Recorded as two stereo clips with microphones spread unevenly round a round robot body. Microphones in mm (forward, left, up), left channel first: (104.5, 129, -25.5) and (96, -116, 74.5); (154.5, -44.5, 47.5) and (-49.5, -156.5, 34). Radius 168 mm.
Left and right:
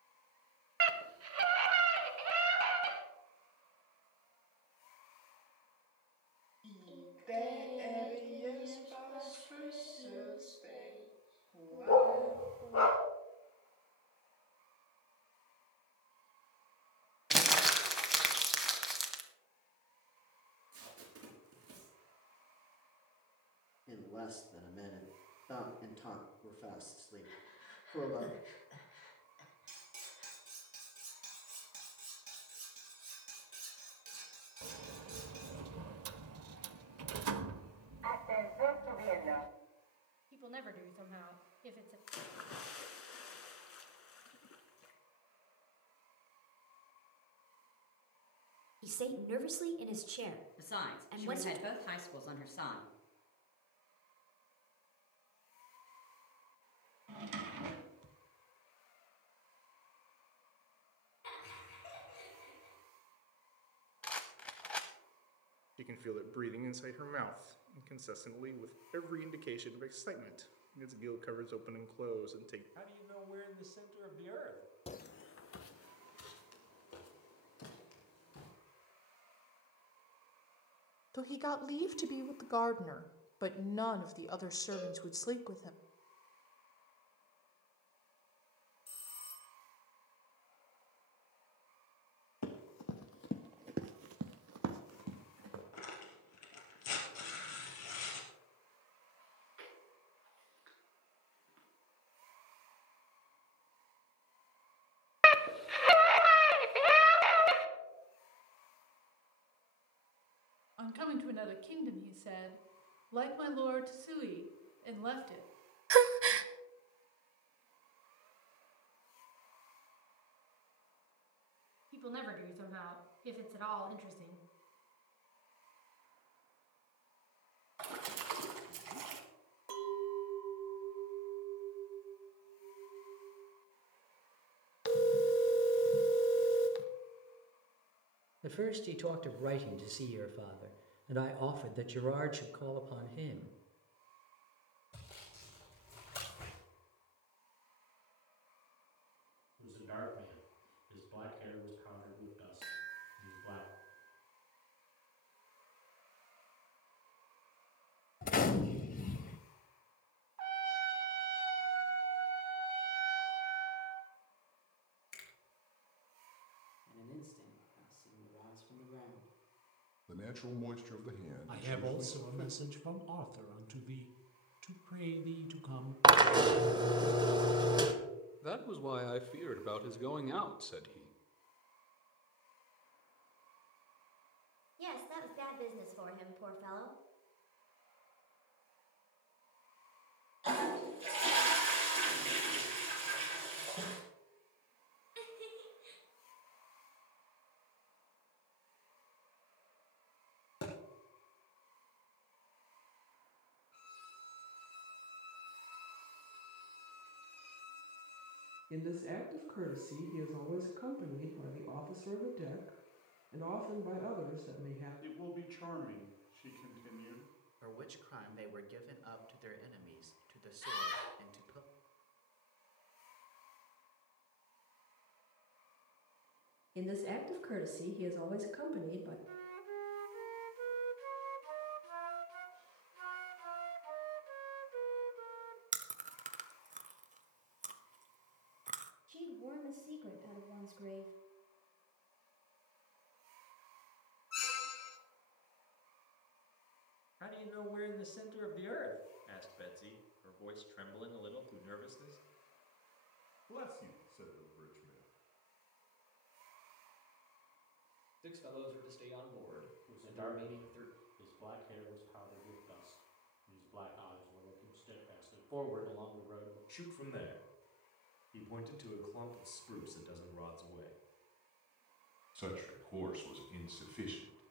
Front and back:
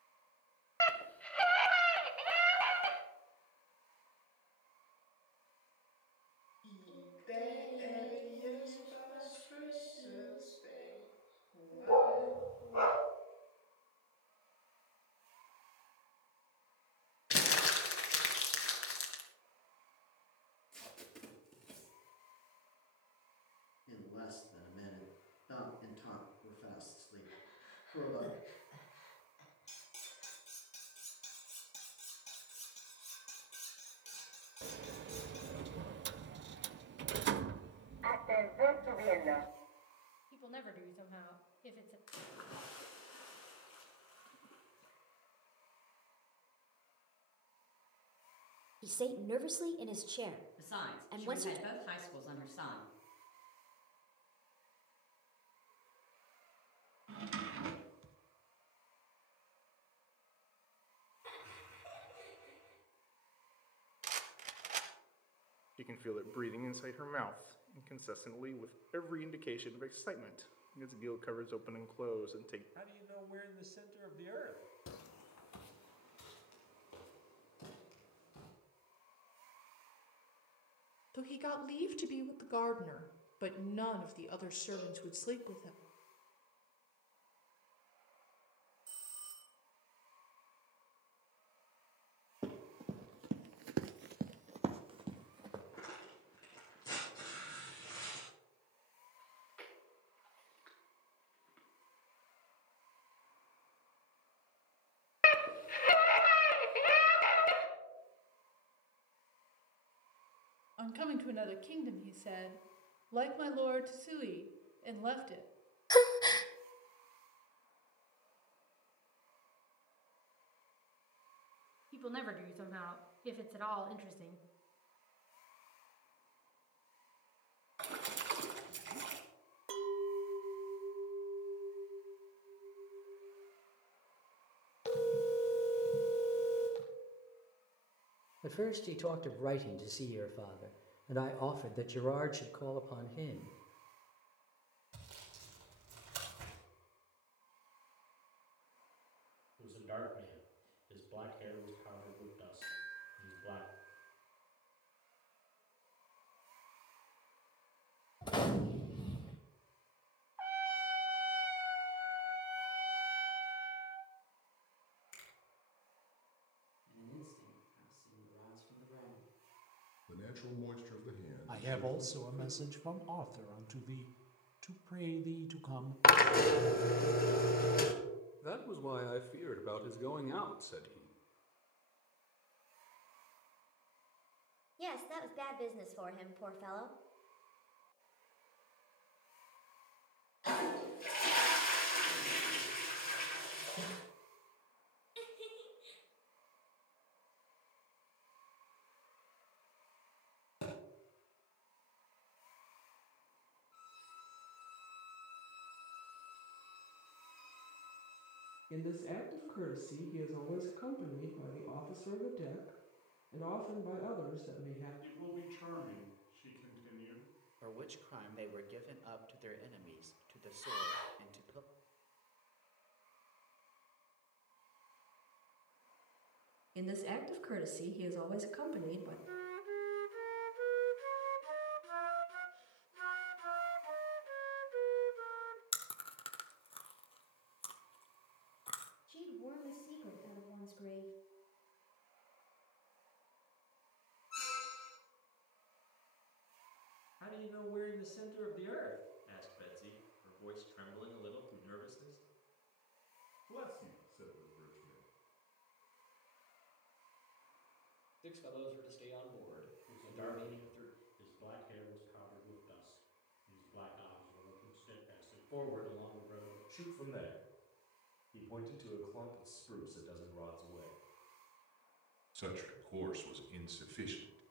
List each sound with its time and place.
0.8 s a scream: 50° right, 1.5 m; by 3.0 s 75° right, 3 m
6.6 s singing: 5° left, 3 m
11.9 s a dog barking: 60° left, 3 m
17.3 s crumpling: 5° left, 2.5 m
20.7 s tape being pulled: 60° right, 6 m
23.9 s a man speaking: 10° left, 6.5 m
27.2 s breathing: 55° left, 6.5 m
29.7 s cutlery clinking: 30° right, 6 m
34.6 s a sliding door: 135° right, 0.6 m
40.3 s a woman speaking: 25° right, 2.5 m
42.1 s a splash: 75° left, 2.0 m
48.8 s a woman speaking: 105° right, 1.5 m
50.6 s a woman speaking: 55° left, 2.5 m
57.1 s a drawer: 120° right, 1.5 m
61.2 s laughter: 110° left, 7.5 m
64.0 s a rattle: 155° left, 0.7 m
65.8 s a man speaking: 55° right, 0.9 m
72.8 s a man speaking: 110° right, 2 m
74.9 s footsteps: 10° left, 0.6 m; by 78.5 s 65° left, 5.5 m
81.1 s a woman speaking: 65° left, 1.0 m
84.7 s a cowbell: 65° left, 7.5 m
88.9 s a bell: 135° left, 1.9 m
92.4 s running footsteps: 125° left, 1.5 m; by 95.6 s 80° right, 2.5 m
95.7 s tearing paper: 105° left, 3 m
99.2 s chewing: 55° right, 6 m
105.2 s a scream: 40° left, 1.0 m
110.8 s a woman speaking: 105° right, 2 m
115.9 s a gasp: 45° right, 0.8 m
121.9 s a woman speaking: 70° right, 3.5 m
127.8 s a splash: 115° right, 2 m
129.7 s a clink: 135° right, 0.9 m
134.8 s a phone ringing: 95° left, 1.3 m
138.4 s a man speaking: 45° right, 1.3 m
144.9 s sawing: 160° left, 4.5 m
149.6 s a man speaking: 95° right, 6.5 m
152.6 s a chime: straight ahead, 6.5 m
158.2 s a gunshot: 100° left, 0.7 m
160.4 s a trumpet: 70° right, 2 m
165.1 s a finger snap: 45° left, 4.5 m
166.9 s a man speaking: 35° left, 7 m
170.1 s a man speaking: 20° left, 1.4 m
171.5 s a man speaking: 80° right, 2 m
176.0 s a drill: straight ahead, 1.4 m
178.4 s a man speaking: 100° left, 1.0 m
184.8 s a woman speaking: 65° right, 1.9 m
190.4 s a toilet flushing: 25° right, 4 m
195.2 s a giggle: 35° right, 3.5 m
200.6 s a thud: 65° left, 4.5 m
203.7 s a violin: 45° left, 3 m
208.7 s a woman speaking: 30° right, 2.5 m
215.0 s a man speaking: 25° left, 4 m
217.6 s a man speaking: 125° right, 1.7 m
220.6 s a scream: 55° left, 5.5 m
226.8 s a woman speaking: 155° right, 3 m
229.3 s a flute: 125° right, 0.5 m
235.7 s chewing: 20° right, 1.1 m
239.1 s a woman speaking: 25° right, 2.5 m
244.3 s a squeak: 65° left, 1.3 m
247.2 s a man speaking: 55° left, 4 m
253.5 s a man speaking: 65° left, 2.5 m
258.2 s a man speaking: 30° right, 7.5 m
259.9 s a man speaking: 5° right, 3.5 m
266.7 s a man speaking: 105° left, 3 m
272.4 s a man speaking: 170° left, 2.5 m